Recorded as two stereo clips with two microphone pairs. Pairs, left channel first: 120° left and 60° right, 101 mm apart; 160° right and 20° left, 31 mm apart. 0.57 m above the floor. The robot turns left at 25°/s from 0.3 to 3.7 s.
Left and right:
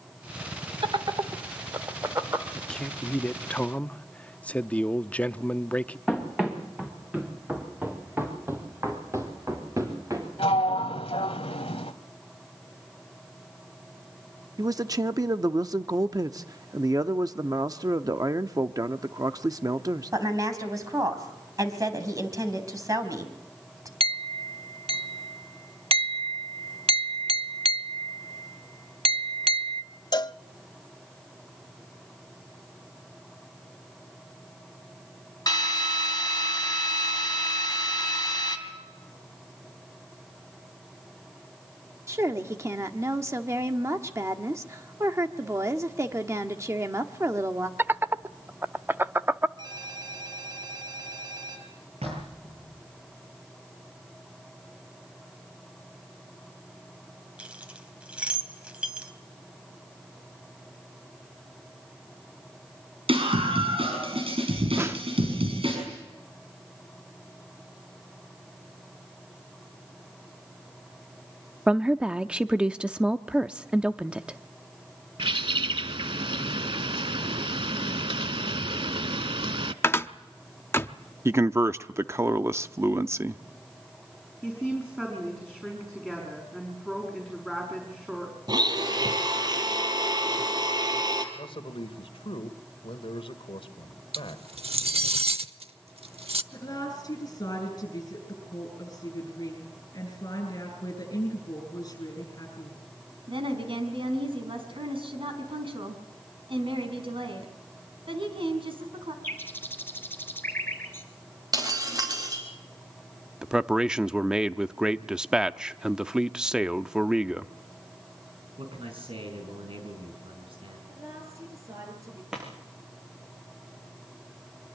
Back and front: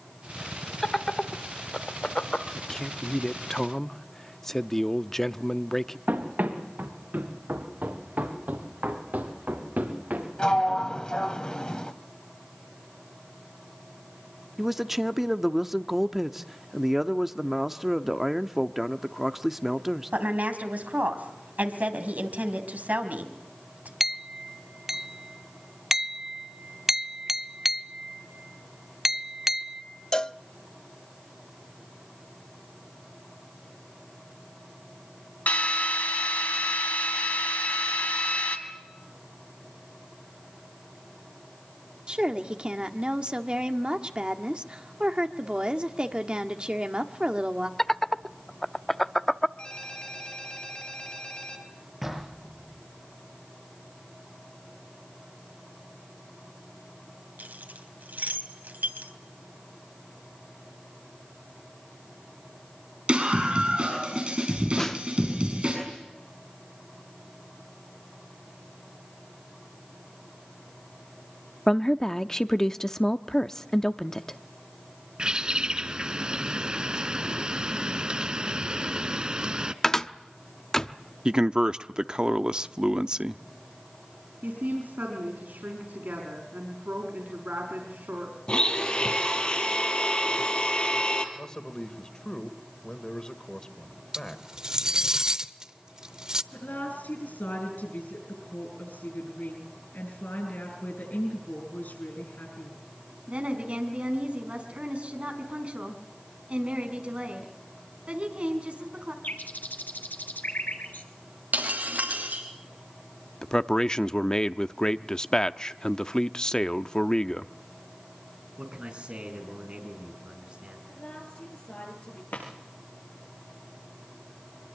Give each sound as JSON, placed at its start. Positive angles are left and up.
{"t": 0.8, "sound": "laughter", "azimuth_deg": -80, "distance_m": 1.7}
{"t": 2.5, "sound": "a man speaking", "azimuth_deg": 180, "distance_m": 0.6}
{"t": 6.1, "sound": "running footsteps", "azimuth_deg": 30, "distance_m": 4.5}
{"t": 10.4, "sound": "a sliding door", "azimuth_deg": 135, "distance_m": 1.5}
{"t": 14.6, "sound": "a man speaking", "azimuth_deg": -55, "distance_m": 0.7}
{"t": 20.1, "sound": "a woman speaking", "azimuth_deg": -5, "distance_m": 3.5}
{"t": 24.0, "sound": "a clink", "azimuth_deg": -55, "distance_m": 0.6}
{"t": 30.1, "sound": "a cowbell", "azimuth_deg": 140, "distance_m": 0.5}
{"t": 35.5, "sound": "a drill", "azimuth_deg": 170, "distance_m": 3.0}
{"t": 42.1, "sound": "a woman speaking", "azimuth_deg": -10, "distance_m": 1.5}
{"t": 47.8, "sound": "laughter", "azimuth_deg": -100, "distance_m": 0.6}
{"t": 49.6, "sound": "a ringtone", "azimuth_deg": -105, "distance_m": 5.5}
{"t": 52.0, "sound": "knocking", "azimuth_deg": -65, "distance_m": 8.5}
{"t": 57.4, "sound": "keys jangling", "azimuth_deg": 20, "distance_m": 2.5}
{"t": 63.1, "sound": "a scream", "azimuth_deg": -35, "distance_m": 5.5}
{"t": 64.8, "sound": "a snare drum", "azimuth_deg": -105, "distance_m": 0.8}
{"t": 71.7, "sound": "a woman speaking", "azimuth_deg": -130, "distance_m": 0.6}
{"t": 75.2, "sound": "a bird", "azimuth_deg": -40, "distance_m": 0.9}
{"t": 79.8, "sound": "a cupboard door", "azimuth_deg": 145, "distance_m": 0.8}
{"t": 81.2, "sound": "a man speaking", "azimuth_deg": -10, "distance_m": 0.7}
{"t": 84.4, "sound": "a woman speaking", "azimuth_deg": 25, "distance_m": 5.5}
{"t": 88.5, "sound": "a blender", "azimuth_deg": -105, "distance_m": 2.5}
{"t": 91.3, "sound": "a man speaking", "azimuth_deg": 135, "distance_m": 2.0}
{"t": 94.1, "sound": "cutlery clinking", "azimuth_deg": -45, "distance_m": 0.8}
{"t": 96.5, "sound": "a woman speaking", "azimuth_deg": 175, "distance_m": 9.0}
{"t": 103.3, "sound": "a woman speaking", "azimuth_deg": -25, "distance_m": 5.0}
{"t": 109.2, "sound": "a bird", "azimuth_deg": -170, "distance_m": 3.0}
{"t": 111.5, "sound": "breaking glass", "azimuth_deg": -5, "distance_m": 6.0}
{"t": 113.4, "sound": "a man speaking", "azimuth_deg": -140, "distance_m": 0.6}
{"t": 118.6, "sound": "a man speaking", "azimuth_deg": -30, "distance_m": 5.5}
{"t": 120.9, "sound": "a woman speaking", "azimuth_deg": -115, "distance_m": 9.5}
{"t": 122.3, "sound": "a pop", "azimuth_deg": -140, "distance_m": 7.5}